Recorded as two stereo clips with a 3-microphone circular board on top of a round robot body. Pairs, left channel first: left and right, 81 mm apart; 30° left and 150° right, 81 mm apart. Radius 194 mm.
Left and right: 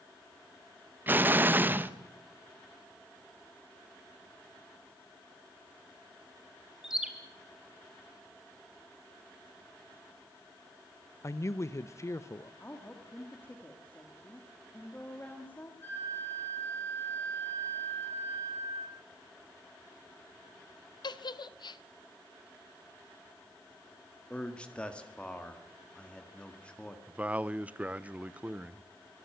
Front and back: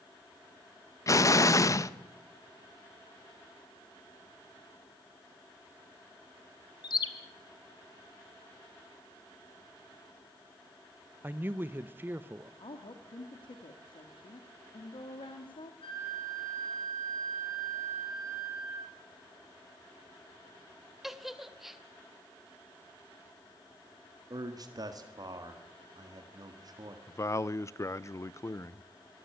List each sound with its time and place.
1.1 s an explosion: 25° right, 0.9 m
6.8 s a bird: 5° right, 2 m
11.2 s a man speaking: 145° left, 1.0 m
12.6 s a woman speaking: 20° left, 1.9 m
15.8 s a flute: 25° left, 8 m
21.0 s a giggle: 120° left, 0.8 m
24.3 s a man speaking: 165° left, 1.9 m
27.1 s a man speaking: 20° right, 0.9 m